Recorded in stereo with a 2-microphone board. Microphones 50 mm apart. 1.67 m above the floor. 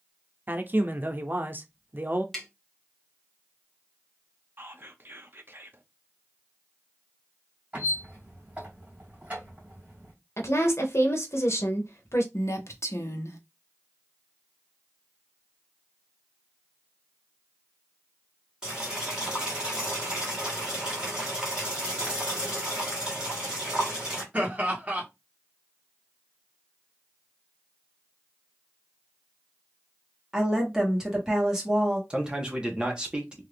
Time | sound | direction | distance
0.5 | a man speaking | 40° right (ahead or behind) | 0.6 m
2.3 | tapping | 5° left (ahead or behind) | 0.9 m
4.6 | whispering | 45° right (ahead or behind) | 0.6 m
7.7 | a squeak | 25° right (ahead or behind) | 2 m
10.4 | a woman speaking | 60° left (ahead or behind) | 0.7 m
12.3 | a woman speaking | 70° left (ahead or behind) | 0.8 m
18.6 | boiling | 15° right (ahead or behind) | 1.4 m
24.3 | laughter | 30° right (ahead or behind) | 1.3 m
30.3 | a woman speaking | 10° right (ahead or behind) | 1.4 m
32.1 | a man speaking | 20° right (ahead or behind) | 1.0 m